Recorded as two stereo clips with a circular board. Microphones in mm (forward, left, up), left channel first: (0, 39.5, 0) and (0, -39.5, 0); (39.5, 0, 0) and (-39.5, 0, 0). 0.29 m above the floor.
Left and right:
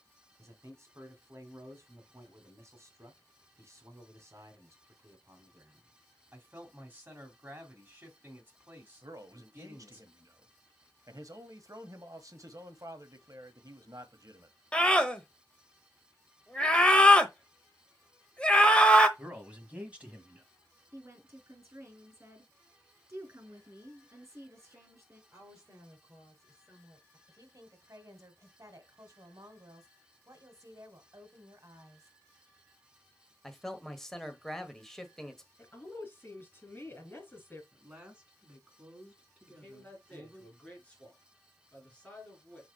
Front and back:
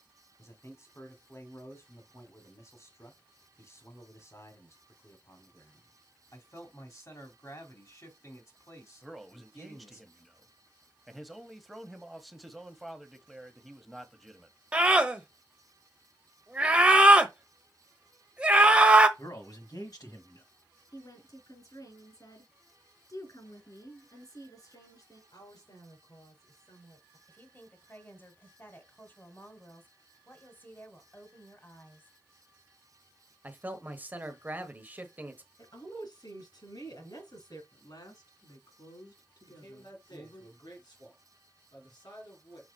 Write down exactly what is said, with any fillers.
As a faint spurt of flame rose from the point where the missile struck, he swung over the side and was quickly upon the ground. I felt my center of gravity shifting its place. Earl was engaged to him, you know, and has only thrown him off since his own father declared that he was not legitimate. Ah! Ah! Ah! Earl was engaged to him, you know. He went to Prince Ring and said, "Do come with me and see the strange thing." Our stand of cause is somewhat... If you think the Kragans are pathetic cultural mongrels, what you'll see there will open your eyes. I felt my center of gravity shifting its... It almost seems to me unnecessary. At last, they closed together. Came that day through a great swamp, by the side of which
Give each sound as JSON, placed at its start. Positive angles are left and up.
{"t": 0.4, "sound": "a man speaking", "azimuth_deg": -45, "distance_m": 2.0}
{"t": 6.3, "sound": "a man speaking", "azimuth_deg": -30, "distance_m": 2.5}
{"t": 9.0, "sound": "a man speaking", "azimuth_deg": -90, "distance_m": 1.2}
{"t": 14.7, "sound": "a scream", "azimuth_deg": 135, "distance_m": 1.0}
{"t": 19.2, "sound": "a man speaking", "azimuth_deg": -20, "distance_m": 1.8}
{"t": 20.9, "sound": "a woman speaking", "azimuth_deg": -35, "distance_m": 3.0}
{"t": 25.3, "sound": "a woman speaking", "azimuth_deg": -20, "distance_m": 3.5}
{"t": 27.3, "sound": "a woman speaking", "azimuth_deg": -60, "distance_m": 1.9}
{"t": 33.4, "sound": "a man speaking", "azimuth_deg": 165, "distance_m": 1.2}
{"t": 35.6, "sound": "a woman speaking", "azimuth_deg": 25, "distance_m": 3.5}
{"t": 37.7, "sound": "a woman speaking", "azimuth_deg": -15, "distance_m": 3.0}
{"t": 39.5, "sound": "a man speaking", "azimuth_deg": 15, "distance_m": 4.0}